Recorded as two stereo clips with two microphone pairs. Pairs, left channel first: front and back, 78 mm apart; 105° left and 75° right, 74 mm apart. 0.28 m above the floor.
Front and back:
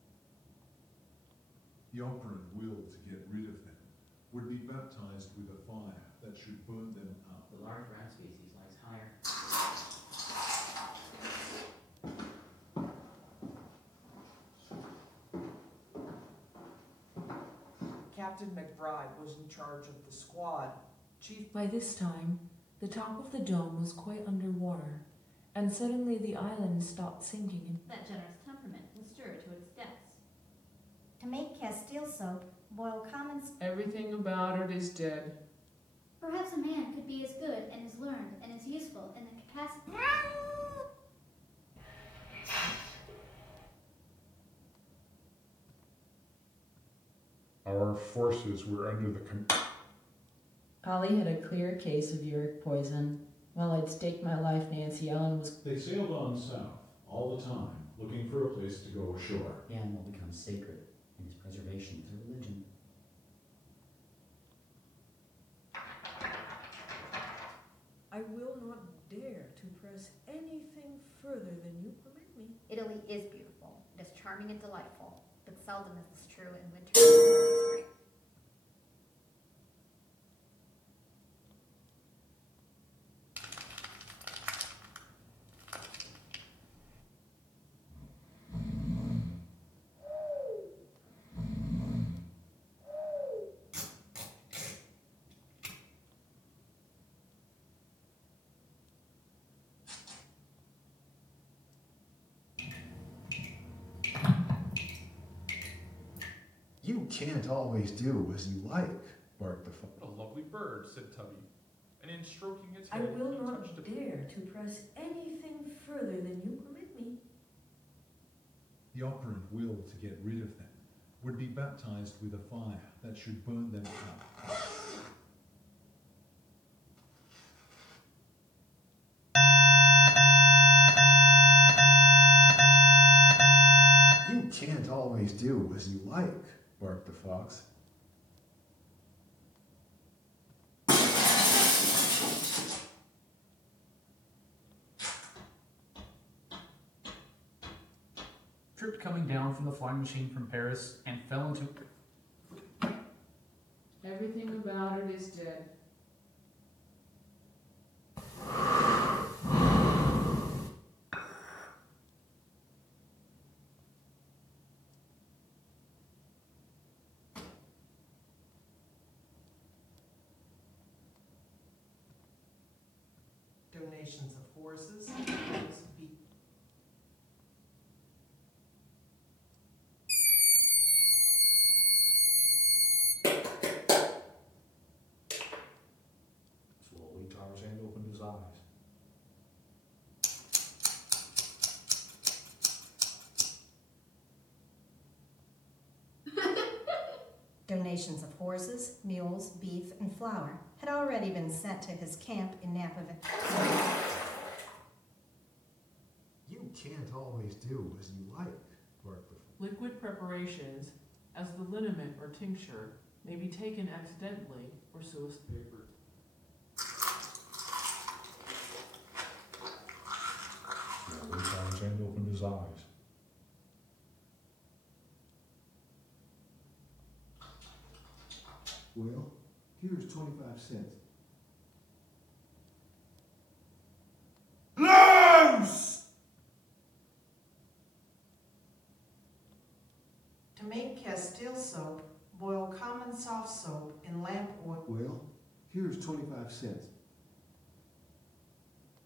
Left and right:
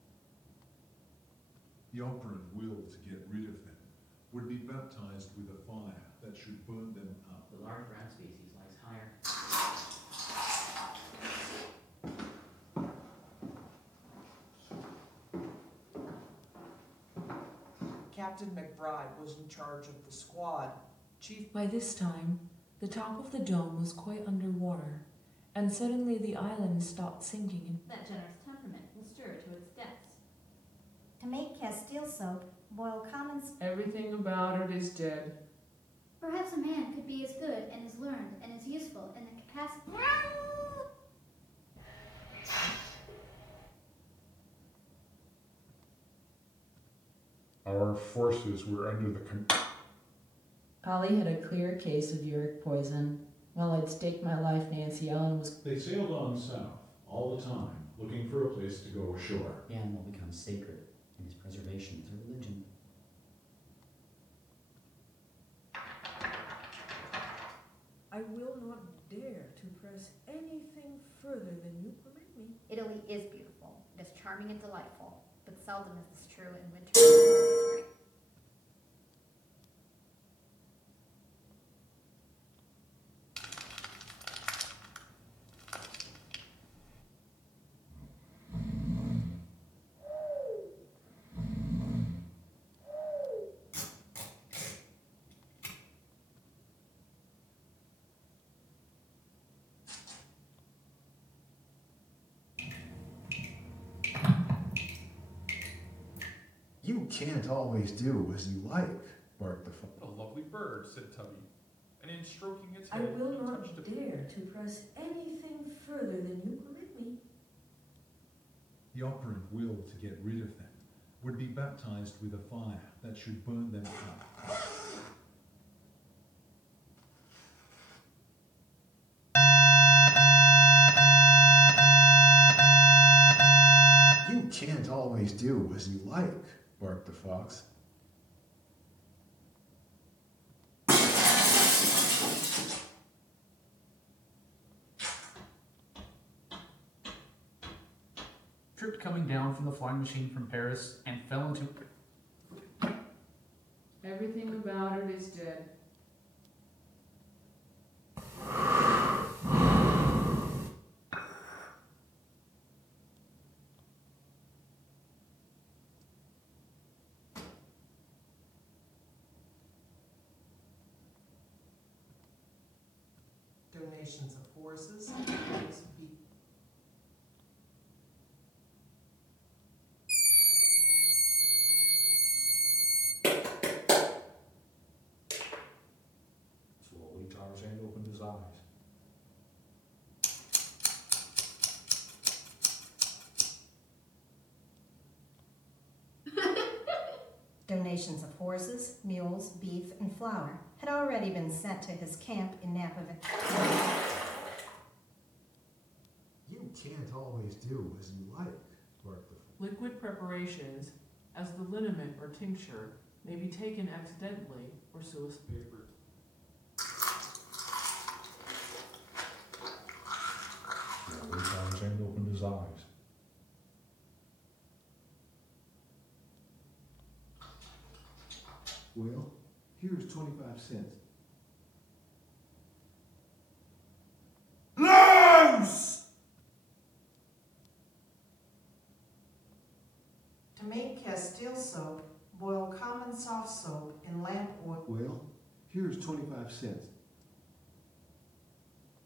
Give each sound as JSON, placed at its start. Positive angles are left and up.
{"t": 1.9, "sound": "a man speaking", "azimuth_deg": 50, "distance_m": 1.5}
{"t": 7.5, "sound": "a man speaking", "azimuth_deg": 35, "distance_m": 4.0}
{"t": 9.2, "sound": "chewing", "azimuth_deg": 30, "distance_m": 3.5}
{"t": 12.0, "sound": "footsteps", "azimuth_deg": 25, "distance_m": 2.5}
{"t": 18.1, "sound": "a woman speaking", "azimuth_deg": 25, "distance_m": 1.4}
{"t": 21.5, "sound": "a woman speaking", "azimuth_deg": 40, "distance_m": 1.0}
{"t": 27.9, "sound": "a woman speaking", "azimuth_deg": 110, "distance_m": 1.5}
{"t": 31.2, "sound": "a woman speaking", "azimuth_deg": -115, "distance_m": 1.3}
{"t": 33.6, "sound": "a woman speaking", "azimuth_deg": -95, "distance_m": 1.3}
{"t": 36.2, "sound": "a woman speaking", "azimuth_deg": 50, "distance_m": 3.5}
{"t": 39.9, "sound": "a cat meowing", "azimuth_deg": 90, "distance_m": 0.8}
{"t": 41.8, "sound": "a hiss", "azimuth_deg": 70, "distance_m": 1.6}
{"t": 47.6, "sound": "a man speaking", "azimuth_deg": 125, "distance_m": 0.9}
{"t": 49.5, "sound": "a clap", "azimuth_deg": 40, "distance_m": 1.5}
{"t": 50.8, "sound": "a woman speaking", "azimuth_deg": -45, "distance_m": 1.2}
{"t": 55.6, "sound": "a man speaking", "azimuth_deg": 0, "distance_m": 3.5}
{"t": 59.7, "sound": "a man speaking", "azimuth_deg": 0, "distance_m": 1.4}
{"t": 65.7, "sound": "a rattle", "azimuth_deg": 15, "distance_m": 2.0}
{"t": 68.1, "sound": "a woman speaking", "azimuth_deg": 85, "distance_m": 1.0}
{"t": 72.7, "sound": "a woman speaking", "azimuth_deg": -50, "distance_m": 1.1}
{"t": 76.9, "sound": "a chime", "azimuth_deg": 70, "distance_m": 1.4}
{"t": 83.4, "sound": "crumpling", "azimuth_deg": 170, "distance_m": 0.8}
{"t": 87.9, "sound": "snoring", "azimuth_deg": -25, "distance_m": 1.6}
{"t": 93.7, "sound": "tape being pulled", "azimuth_deg": 110, "distance_m": 1.8}
{"t": 99.9, "sound": "tearing paper", "azimuth_deg": 80, "distance_m": 2.0}
{"t": 102.6, "sound": "dripping", "azimuth_deg": -20, "distance_m": 2.0}
{"t": 106.8, "sound": "a man speaking", "azimuth_deg": 70, "distance_m": 1.1}
{"t": 110.0, "sound": "a man speaking", "azimuth_deg": 135, "distance_m": 1.0}
{"t": 112.9, "sound": "a woman speaking", "azimuth_deg": -65, "distance_m": 1.9}
{"t": 118.9, "sound": "a man speaking", "azimuth_deg": 135, "distance_m": 1.4}
{"t": 123.8, "sound": "a zipper", "azimuth_deg": 80, "distance_m": 0.8}
{"t": 129.3, "sound": "an alarm", "azimuth_deg": 75, "distance_m": 1.4}
{"t": 134.2, "sound": "a man speaking", "azimuth_deg": 15, "distance_m": 1.1}
{"t": 140.9, "sound": "breaking glass", "azimuth_deg": -15, "distance_m": 2.5}
{"t": 142.5, "sound": "tearing paper", "azimuth_deg": 30, "distance_m": 3.0}
{"t": 145.3, "sound": "footsteps", "azimuth_deg": 5, "distance_m": 3.5}
{"t": 148.8, "sound": "a man speaking", "azimuth_deg": 145, "distance_m": 1.3}
{"t": 151.8, "sound": "a drawer", "azimuth_deg": -90, "distance_m": 1.8}
{"t": 154.0, "sound": "a woman speaking", "azimuth_deg": -5, "distance_m": 4.0}
{"t": 158.2, "sound": "breathing", "azimuth_deg": -25, "distance_m": 1.0}
{"t": 161.1, "sound": "dishes clattering", "azimuth_deg": 85, "distance_m": 2.5}
{"t": 167.3, "sound": "a pop", "azimuth_deg": 75, "distance_m": 1.3}
{"t": 173.7, "sound": "a woman speaking", "azimuth_deg": -65, "distance_m": 1.9}
{"t": 175.1, "sound": "a drawer", "azimuth_deg": 90, "distance_m": 1.3}
{"t": 180.1, "sound": "a scream", "azimuth_deg": -10, "distance_m": 0.9}
{"t": 183.2, "sound": "a clap", "azimuth_deg": 30, "distance_m": 3.5}
{"t": 185.3, "sound": "crushing", "azimuth_deg": 70, "distance_m": 2.0}
{"t": 186.8, "sound": "a man speaking", "azimuth_deg": 60, "distance_m": 3.0}
{"t": 190.2, "sound": "scissors", "azimuth_deg": 155, "distance_m": 0.8}
{"t": 196.3, "sound": "laughter", "azimuth_deg": 45, "distance_m": 3.0}
{"t": 197.7, "sound": "a woman speaking", "azimuth_deg": 85, "distance_m": 1.1}
{"t": 203.2, "sound": "a splash", "azimuth_deg": 25, "distance_m": 2.5}
{"t": 206.5, "sound": "a man speaking", "azimuth_deg": -95, "distance_m": 1.8}
{"t": 209.6, "sound": "a woman speaking", "azimuth_deg": 60, "distance_m": 1.6}
{"t": 215.5, "sound": "tearing paper", "azimuth_deg": 15, "distance_m": 2.5}
{"t": 216.8, "sound": "chewing", "azimuth_deg": 135, "distance_m": 1.0}
{"t": 221.0, "sound": "a man speaking", "azimuth_deg": -105, "distance_m": 1.3}
{"t": 226.8, "sound": "chewing", "azimuth_deg": 50, "distance_m": 3.5}
{"t": 228.9, "sound": "a man speaking", "azimuth_deg": 25, "distance_m": 3.0}
{"t": 234.8, "sound": "a shout", "azimuth_deg": 115, "distance_m": 1.6}
{"t": 240.6, "sound": "a woman speaking", "azimuth_deg": 105, "distance_m": 2.5}
{"t": 244.9, "sound": "a man speaking", "azimuth_deg": -10, "distance_m": 1.9}